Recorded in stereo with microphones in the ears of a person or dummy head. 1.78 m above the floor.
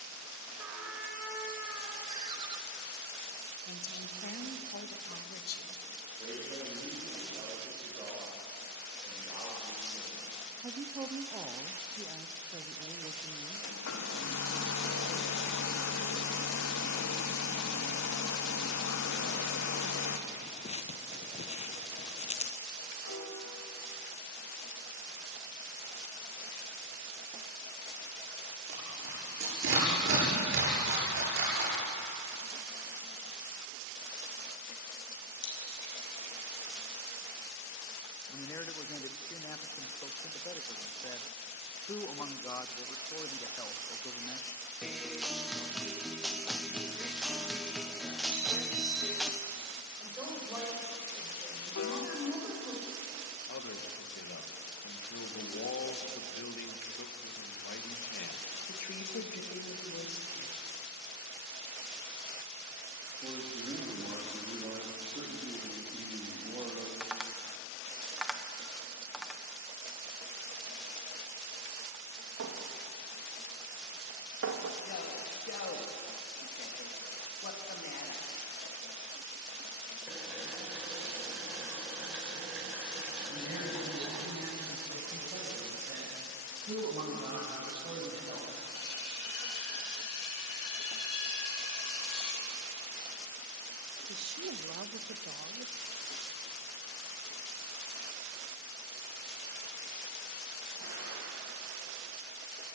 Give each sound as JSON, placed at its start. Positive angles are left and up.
{"t": 0.6, "sound": "a trumpet", "side_deg": -10, "distance_m": 3.5}
{"t": 2.0, "sound": "a ringtone", "side_deg": -25, "distance_m": 1.2}
{"t": 3.6, "sound": "a woman speaking", "side_deg": 55, "distance_m": 2.0}
{"t": 6.2, "sound": "a man speaking", "side_deg": -25, "distance_m": 9.5}
{"t": 10.6, "sound": "a woman speaking", "side_deg": -20, "distance_m": 0.9}
{"t": 13.6, "sound": "a hair dryer", "side_deg": 75, "distance_m": 1.5}
{"t": 20.3, "sound": "tearing paper", "side_deg": 35, "distance_m": 0.7}
{"t": 23.1, "sound": "a piano", "side_deg": 75, "distance_m": 5.5}
{"t": 28.7, "sound": "tearing paper", "side_deg": -70, "distance_m": 9.5}
{"t": 35.4, "sound": "a crack", "side_deg": 75, "distance_m": 3.5}
{"t": 38.3, "sound": "a man speaking", "side_deg": 20, "distance_m": 0.6}
{"t": 44.8, "sound": "a guitar", "side_deg": 0, "distance_m": 1.0}
{"t": 48.3, "sound": "a bicycle bell", "side_deg": -80, "distance_m": 4.5}
{"t": 50.0, "sound": "a woman speaking", "side_deg": -10, "distance_m": 6.0}
{"t": 51.8, "sound": "a piano", "side_deg": 55, "distance_m": 1.1}
{"t": 53.5, "sound": "a man speaking", "side_deg": 60, "distance_m": 2.0}
{"t": 58.7, "sound": "a woman speaking", "side_deg": 60, "distance_m": 2.0}
{"t": 63.2, "sound": "a man speaking", "side_deg": -30, "distance_m": 3.0}
{"t": 67.0, "sound": "tapping", "side_deg": 0, "distance_m": 1.0}
{"t": 72.4, "sound": "a clink", "side_deg": -75, "distance_m": 2.0}
{"t": 74.8, "sound": "a man speaking", "side_deg": 55, "distance_m": 2.5}
{"t": 80.1, "sound": "boiling", "side_deg": -10, "distance_m": 5.5}
{"t": 83.3, "sound": "a man speaking", "side_deg": -45, "distance_m": 8.5}
{"t": 88.6, "sound": "cutlery clinking", "side_deg": 80, "distance_m": 5.0}
{"t": 94.1, "sound": "a woman speaking", "side_deg": -60, "distance_m": 0.7}
{"t": 100.8, "sound": "an explosion", "side_deg": -80, "distance_m": 8.5}